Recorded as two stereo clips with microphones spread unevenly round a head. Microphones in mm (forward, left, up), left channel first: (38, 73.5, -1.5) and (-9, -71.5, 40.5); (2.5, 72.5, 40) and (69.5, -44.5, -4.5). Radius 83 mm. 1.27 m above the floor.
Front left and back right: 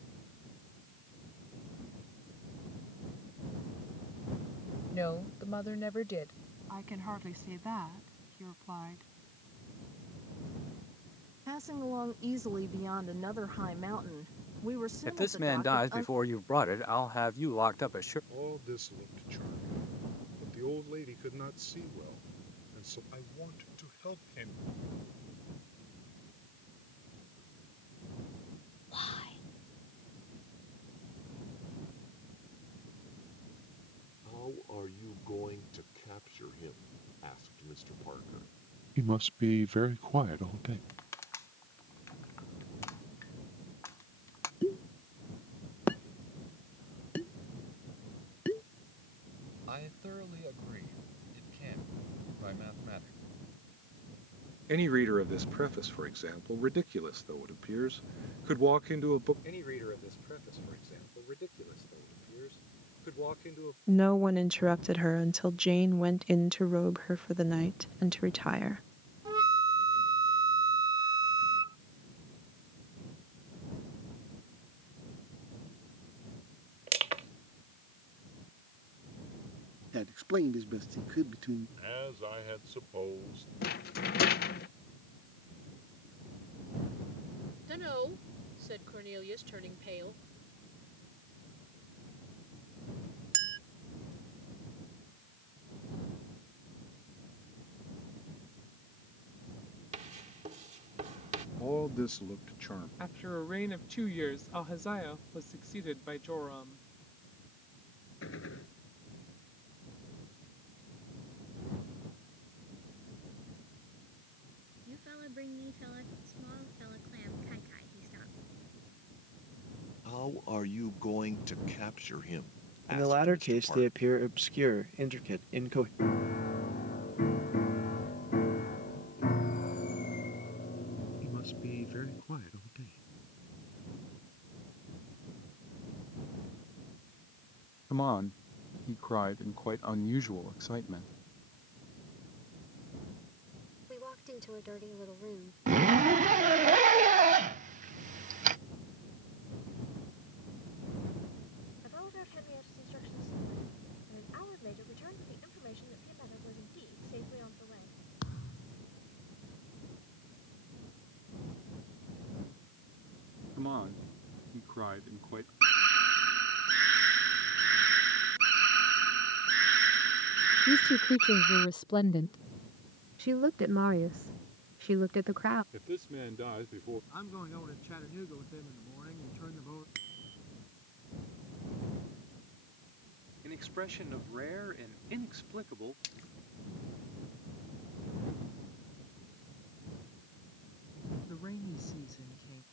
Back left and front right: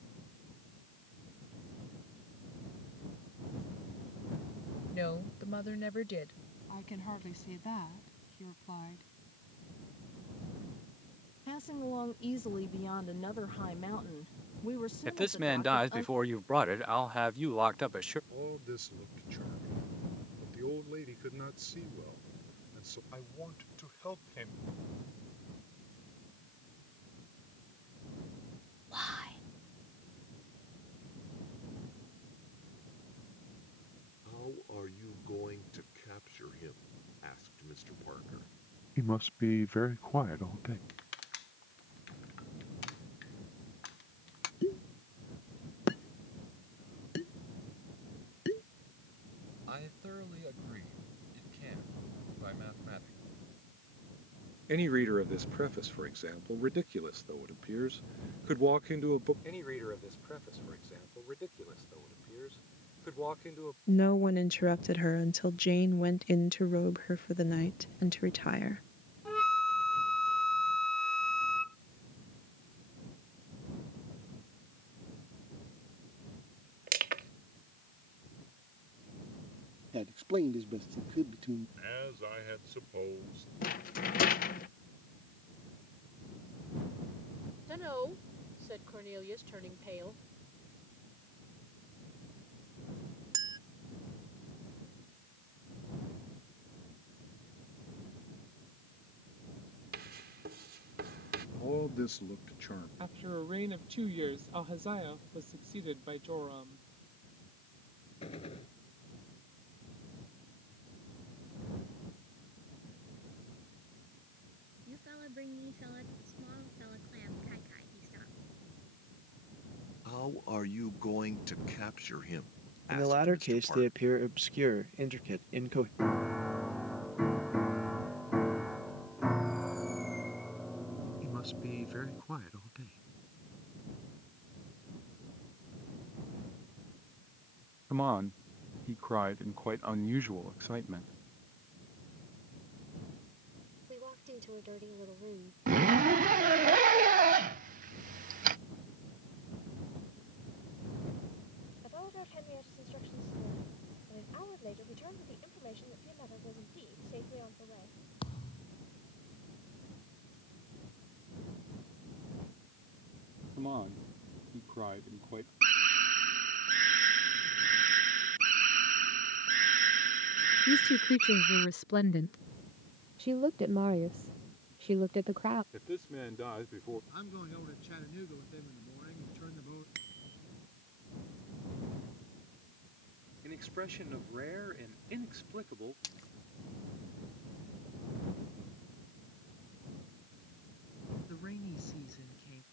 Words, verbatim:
No, the mother never did. I can hardly say that, he replied. Passing along easily beyond another high mountain, we were soon If this man dies before you've brought it, I'll have you locked up as sure. All this looked charming, but the old lady could not see well, and so I wanted to help him. Why? How are you going to capture him? Asked Mister Parker. He must be very quiet all day. I thoroughly agree. It can, by mathematics. Any reader of this preface, for example, ridiculous though it appears, could walk into a book. Any reader of this preface, for example, ridiculous though it appears, could walk into a. No one interrupted her until Jane went in to robe her for the night and to retire. Had explained as best he could between. As I had supposed. Dunno, said Cornelius, turning pale. All this looked charming. After a reign of two years, Ahaziah was succeeded by Joram. You fella bring me fella small fella clam kai kai, he stopped. How are you going to capture him? In the latter case, they appear obscure, intricate, incoherent. He must be very quiet all day. Come on, he cried in quite unusual excitement. We walked into a dirty little room. I followed out Henrietta's instructions to the letter, and an hour later returned with the information that Fiametta was indeed safely on her way. Come on, he cried in quite... These two creatures were resplendent. She looked at Marius. She looked at the crowd. If this man dies before... I'm going over to Chattanooga with him in the morning and turn them over... An expression of rare and inexplicable... The rainy season came.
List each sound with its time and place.
4.9 s a woman speaking: 150° left
6.7 s a woman speaking: 175° left
11.5 s a woman speaking: straight behind
15.1 s a man speaking: 15° left
18.3 s a man speaking: 75° right
23.1 s a man speaking: 45° left
28.9 s whispering: 20° left
34.2 s a man speaking: 130° left
39.0 s a man speaking: 165° right
40.9 s crushing: 140° left
44.6 s a pop: 145° left
49.7 s a man speaking: 80° right
54.7 s a man speaking: 95° right
59.4 s a man speaking: 40° left
63.9 s a woman speaking: 165° left
69.2 s a flute: 165° right
76.9 s crushing: 55° right
79.9 s a man speaking: 120° right
81.8 s a man speaking: 55° right
83.6 s a rattle: 95° left
87.7 s a woman speaking: 140° right
93.3 s a clink: 135° right
99.9 s writing: 60° right
101.6 s a man speaking: 150° left
103.0 s a woman speaking: 15° right
108.2 s a gunshot: 85° left
114.9 s a woman speaking: 85° right
120.0 s a man speaking: 105° left
122.9 s a man speaking: 65° right
126.0 s a piano: 30° left
131.2 s a man speaking: 30° left
137.9 s a man speaking: 10° left
143.9 s a woman speaking: 20° right
145.7 s a zipper: 65° right
151.8 s a woman speaking: 80° left
158.2 s a thud: 75° left
163.6 s a man speaking: 115° right
165.6 s a scream: 90° right
170.7 s a woman speaking: 125° left
173.2 s a woman speaking: 105° right
175.7 s a man speaking: 150° right
177.1 s a man speaking: 150° left
179.9 s a bicycle bell: 80° right
183.4 s a man speaking: 85° right
186.0 s a splash: 55° left
191.3 s a woman speaking: 140° left